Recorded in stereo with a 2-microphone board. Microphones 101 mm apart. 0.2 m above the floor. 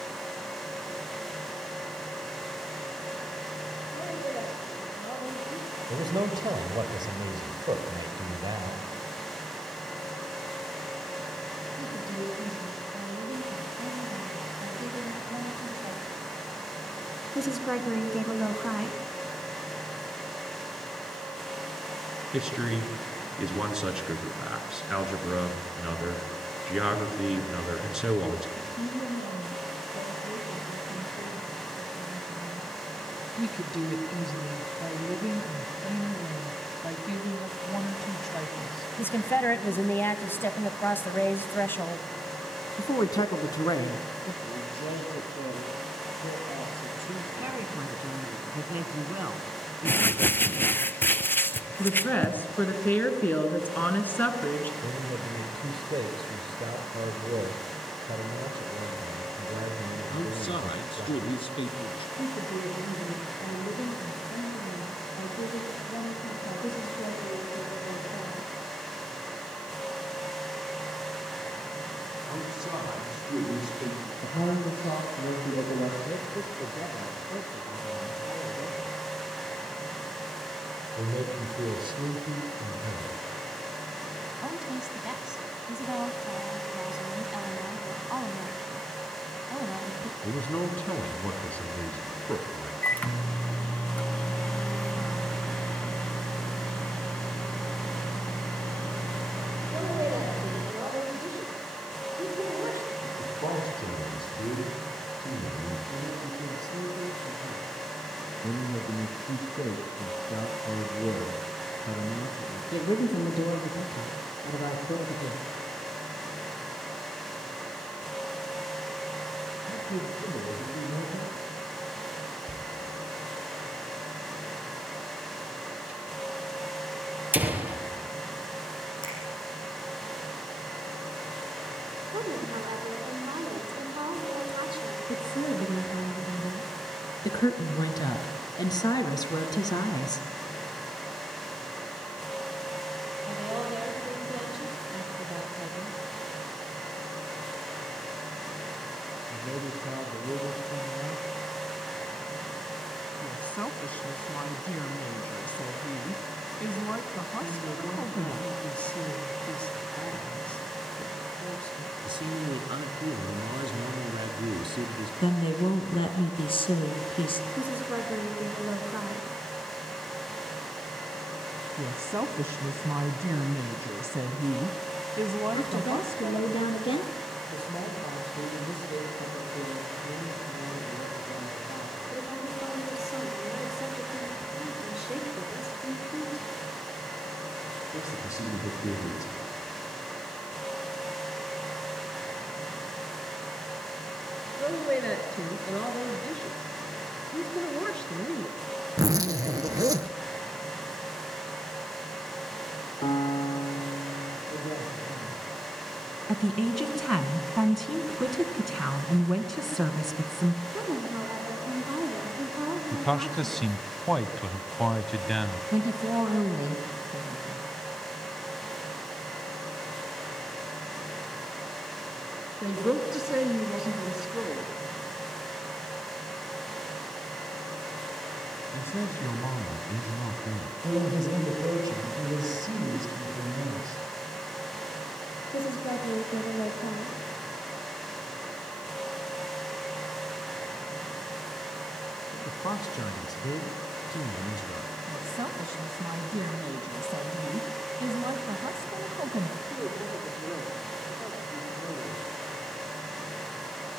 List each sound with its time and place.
3.9 s a woman speaking: 30° left (ahead or behind), 9 m; by 5.8 s 25° left (ahead or behind), 11 m
5.9 s a man speaking: 40° right (ahead or behind), 4 m
11.8 s a woman speaking: 35° right (ahead or behind), 4.5 m
17.4 s a woman speaking: centre (ahead or behind), 1.9 m
22.3 s a man speaking: 5° right (ahead or behind), 3 m
28.6 s a woman speaking: 65° left (ahead or behind), 5.5 m
33.4 s a woman speaking: 5° left (ahead or behind), 1.2 m
39.0 s a woman speaking: 20° left (ahead or behind), 1.2 m
42.8 s a man speaking: 40° left (ahead or behind), 1.6 m
44.5 s a man speaking: 70° left (ahead or behind), 4.5 m
47.4 s a woman speaking: 20° right (ahead or behind), 2.5 m
49.9 s crumpling: 20° left (ahead or behind), 0.9 m
51.8 s a woman speaking: 15° left (ahead or behind), 2.5 m
54.8 s a man speaking: 50° right (ahead or behind), 3 m
60.1 s a man speaking: 60° left (ahead or behind), 2 m
62.2 s a woman speaking: 55° left (ahead or behind), 5.5 m
66.6 s a woman speaking: 50° left (ahead or behind), 6.5 m
72.3 s a man speaking: 5° right (ahead or behind), 10 m
74.2 s a man speaking: 65° left (ahead or behind), 4.5 m
76.1 s a man speaking: 20° left (ahead or behind), 2.5 m
81.0 s a man speaking: 40° right (ahead or behind), 2 m
84.4 s a woman speaking: 5° right (ahead or behind), 1.7 m
90.2 s a man speaking: 15° left (ahead or behind), 3 m
92.8 s a microwave: 15° left (ahead or behind), 1.7 m
99.7 s a woman speaking: 25° right (ahead or behind), 7.5 m
103.0 s a man speaking: 50° left (ahead or behind), 7.5 m
105.9 s a man speaking: 35° right (ahead or behind), 6.5 m
108.4 s a man speaking: 40° left (ahead or behind), 3 m
112.7 s a man speaking: 55° left (ahead or behind), 3.5 m
119.7 s a man speaking: 50° left (ahead or behind), 4 m
122.5 s a door slam: 15° right (ahead or behind), 2.5 m
129.0 s a finger snap: 50° left (ahead or behind), 9.5 m
132.1 s a woman speaking: 50° right (ahead or behind), 2.5 m
135.1 s a woman speaking: 50° left (ahead or behind), 2.5 m
137.2 s a woman speaking: 40° left (ahead or behind), 3 m
143.2 s a woman speaking: 5° right (ahead or behind), 5.5 m
149.3 s a man speaking: centre (ahead or behind), 4 m
153.2 s a woman speaking: 15° left (ahead or behind), 1.4 m
157.4 s a woman speaking: 10° left (ahead or behind), 2.5 m
162.0 s a man speaking: 55° right (ahead or behind), 1.7 m
165.2 s a woman speaking: 60° left (ahead or behind), 2.5 m
167.6 s a woman speaking: 15° right (ahead or behind), 2.5 m
171.8 s a woman speaking: 25° right (ahead or behind), 1.2 m
175.5 s a woman speaking: 60° left (ahead or behind), 2.5 m
177.5 s a man speaking: 55° left (ahead or behind), 6 m
182.1 s a woman speaking: 5° right (ahead or behind), 3.5 m
187.9 s a man speaking: 30° left (ahead or behind), 8.5 m
194.6 s a woman speaking: 10° left (ahead or behind), 2.5 m
199.0 s a zipper: 35° right (ahead or behind), 1.1 m
203.0 s a piano: 60° left (ahead or behind), 0.7 m
204.5 s a man speaking: 65° left (ahead or behind), 8 m
206.3 s a woman speaking: centre (ahead or behind), 2.5 m
210.7 s a woman speaking: 15° right (ahead or behind), 2.5 m
212.9 s a man speaking: 5° left (ahead or behind), 0.9 m
215.7 s a woman speaking: 20° right (ahead or behind), 1.7 m
222.6 s a woman speaking: 5° right (ahead or behind), 2.5 m
228.7 s a man speaking: 25° left (ahead or behind), 1.7 m
230.8 s a man speaking: 35° right (ahead or behind), 5 m
235.5 s a woman speaking: 55° left (ahead or behind), 5.5 m
242.3 s a man speaking: 40° left (ahead or behind), 2 m
245.1 s a woman speaking: 30° right (ahead or behind), 1.8 m
249.6 s a man speaking: 10° left (ahead or behind), 5.5 m